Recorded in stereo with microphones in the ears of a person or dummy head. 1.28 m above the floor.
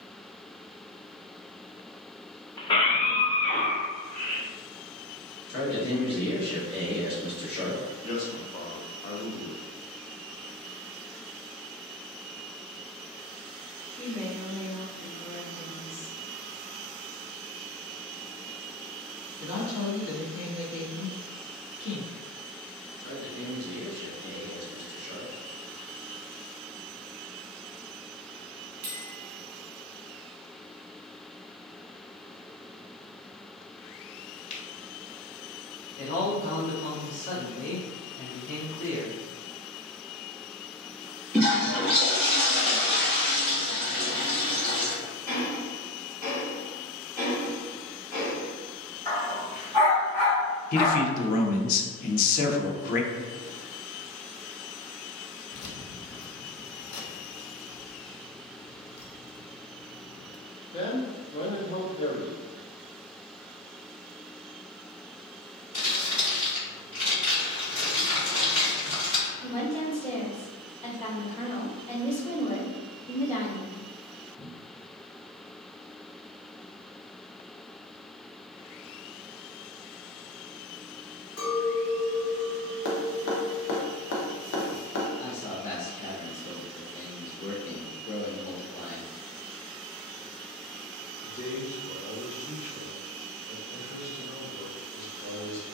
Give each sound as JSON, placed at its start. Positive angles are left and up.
{"t": 2.6, "sound": "a scream", "side_deg": 15, "distance_m": 0.5}
{"t": 5.5, "sound": "a man speaking", "side_deg": 50, "distance_m": 1.4}
{"t": 8.0, "sound": "a man speaking", "side_deg": 35, "distance_m": 0.6}
{"t": 14.0, "sound": "a woman speaking", "side_deg": 0, "distance_m": 0.6}
{"t": 19.4, "sound": "a woman speaking", "side_deg": 85, "distance_m": 1.5}
{"t": 23.0, "sound": "a man speaking", "side_deg": -50, "distance_m": 0.7}
{"t": 28.8, "sound": "a bell", "side_deg": -60, "distance_m": 0.6}
{"t": 34.5, "sound": "a finger snap", "side_deg": 45, "distance_m": 1.0}
{"t": 36.0, "sound": "a man speaking", "side_deg": 35, "distance_m": 0.9}
{"t": 41.3, "sound": "a toilet flushing", "side_deg": 5, "distance_m": 1.4}
{"t": 45.3, "sound": "ticking", "side_deg": 10, "distance_m": 1.1}
{"t": 49.0, "sound": "a dog barking", "side_deg": 10, "distance_m": 1.3}
{"t": 50.7, "sound": "a man speaking", "side_deg": 55, "distance_m": 0.6}
{"t": 55.5, "sound": "keys jangling", "side_deg": 70, "distance_m": 0.6}
{"t": 60.7, "sound": "a man speaking", "side_deg": 30, "distance_m": 0.6}
{"t": 65.7, "sound": "crumpling", "side_deg": 40, "distance_m": 1.5}
{"t": 69.4, "sound": "a woman speaking", "side_deg": 35, "distance_m": 1.4}
{"t": 74.4, "sound": "a cupboard door", "side_deg": 20, "distance_m": 0.6}
{"t": 81.4, "sound": "a clink", "side_deg": 75, "distance_m": 1.8}
{"t": 82.8, "sound": "dripping", "side_deg": 75, "distance_m": 0.6}
{"t": 85.2, "sound": "a man speaking", "side_deg": 50, "distance_m": 0.6}
{"t": 91.2, "sound": "a man speaking", "side_deg": 30, "distance_m": 1.3}